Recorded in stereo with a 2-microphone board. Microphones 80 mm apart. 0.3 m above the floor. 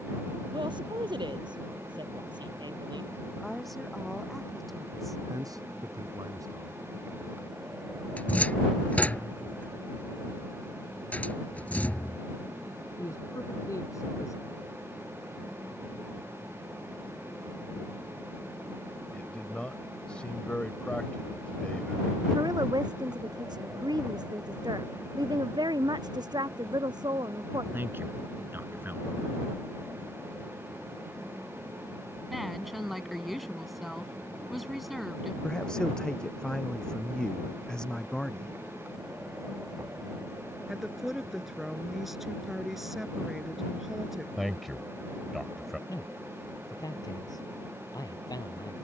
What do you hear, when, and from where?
0.5 s a woman speaking: 80° right; by 3.1 s 70° right (ahead or behind)
3.4 s a woman speaking: centre (ahead or behind)
5.3 s a man speaking: 50° right (ahead or behind)
8.2 s a cupboard door: 20° left (ahead or behind)
13.0 s a woman speaking: 45° left (ahead or behind)
19.1 s a man speaking: 15° left (ahead or behind)
22.3 s a woman speaking: 60° right (ahead or behind)
27.7 s a man speaking: 30° right (ahead or behind)
32.3 s a woman speaking: centre (ahead or behind)
35.4 s a man speaking: 10° left (ahead or behind)
40.7 s a woman speaking: 5° right (ahead or behind)
44.4 s a man speaking: centre (ahead or behind)
45.9 s a man speaking: 55° left (ahead or behind)